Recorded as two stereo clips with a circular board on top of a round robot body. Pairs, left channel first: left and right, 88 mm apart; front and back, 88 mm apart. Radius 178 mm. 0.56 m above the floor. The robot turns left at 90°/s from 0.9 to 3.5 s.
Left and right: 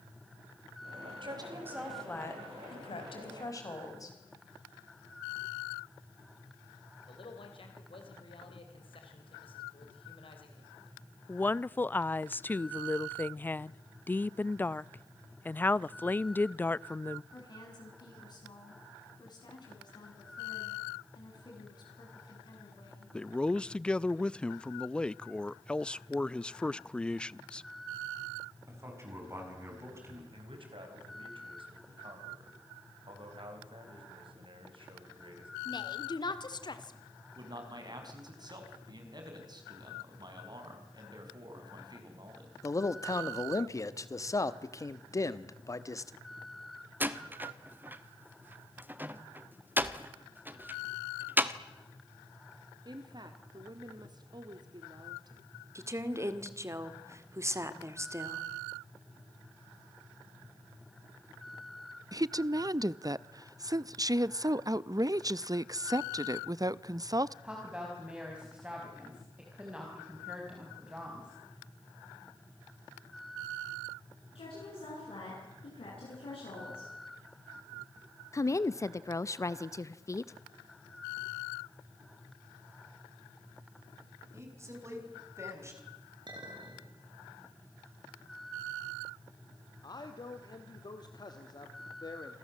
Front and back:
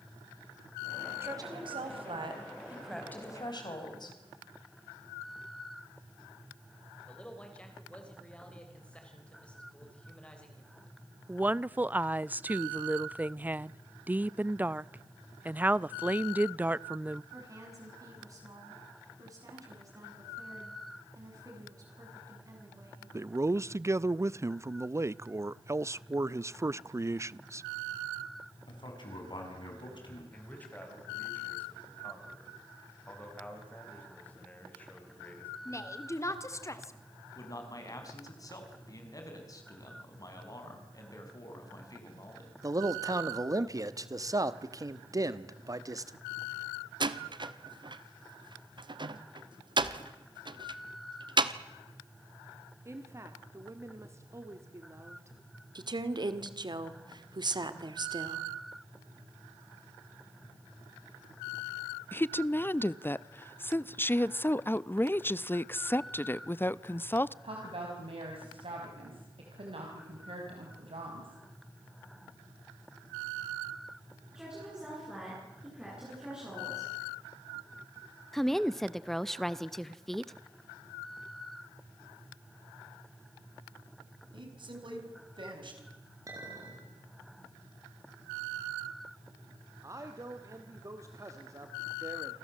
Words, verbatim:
Stretching himself flat, he crept to the threshold. The little white jacket was in reality a concession to Missus Gould, humanizing him. Wonderful eyes, too, the little thing had, deep and dark, and how the flame did dart from them. Her hands and feet were small, her stature was that of a fairy, and her figure was perfect in every way. They rose together with him from the lake, or else were his first creations. I thought you were binding their books to me. In witchcraft, the creature is the conqueror, although Alexander's mercenaries show the greatest. Nay, do not distress me. Would not my absence itself be an evidence to them of my alarm, and therefore of my feeble knowledge? The little town of Olympia to the south became dimmed by distance. In fact, the women must always be loved. She turned in to Joe, who sat there still. He demanded that, since she had so outrageously accepted it without consult. Talk about the mayor's extravagance. It could not be compared to Uncle John's. Stretching himself flat, he crept to the threshold. Come in, said the Groche, rising to her feet. He simply vanished. I don't envy those cousins out there in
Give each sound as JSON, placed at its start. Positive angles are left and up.
{"t": 1.2, "sound": "a woman speaking", "azimuth_deg": -115, "distance_m": 5.0}
{"t": 7.1, "sound": "a man speaking", "azimuth_deg": 80, "distance_m": 4.0}
{"t": 11.3, "sound": "a woman speaking", "azimuth_deg": 135, "distance_m": 0.6}
{"t": 17.3, "sound": "a woman speaking", "azimuth_deg": 130, "distance_m": 8.0}
{"t": 23.1, "sound": "a man speaking", "azimuth_deg": 160, "distance_m": 0.6}
{"t": 28.7, "sound": "a man speaking", "azimuth_deg": -30, "distance_m": 7.5}
{"t": 30.3, "sound": "a man speaking", "azimuth_deg": -70, "distance_m": 5.5}
{"t": 35.6, "sound": "a woman speaking", "azimuth_deg": 55, "distance_m": 2.0}
{"t": 37.4, "sound": "a man speaking", "azimuth_deg": -50, "distance_m": 5.5}
{"t": 42.6, "sound": "a man speaking", "azimuth_deg": 140, "distance_m": 1.4}
{"t": 47.0, "sound": "a door slam", "azimuth_deg": -155, "distance_m": 1.4}
{"t": 52.9, "sound": "a woman speaking", "azimuth_deg": -125, "distance_m": 1.9}
{"t": 55.8, "sound": "a woman speaking", "azimuth_deg": -145, "distance_m": 2.0}
{"t": 62.1, "sound": "a woman speaking", "azimuth_deg": -60, "distance_m": 0.8}
{"t": 67.4, "sound": "a woman speaking", "azimuth_deg": -170, "distance_m": 4.5}
{"t": 74.3, "sound": "a woman speaking", "azimuth_deg": 100, "distance_m": 10.0}
{"t": 78.3, "sound": "a woman speaking", "azimuth_deg": 85, "distance_m": 0.9}
{"t": 84.3, "sound": "a woman speaking", "azimuth_deg": -150, "distance_m": 5.5}
{"t": 86.3, "sound": "a clink", "azimuth_deg": -125, "distance_m": 7.0}
{"t": 89.8, "sound": "a man speaking", "azimuth_deg": 125, "distance_m": 1.9}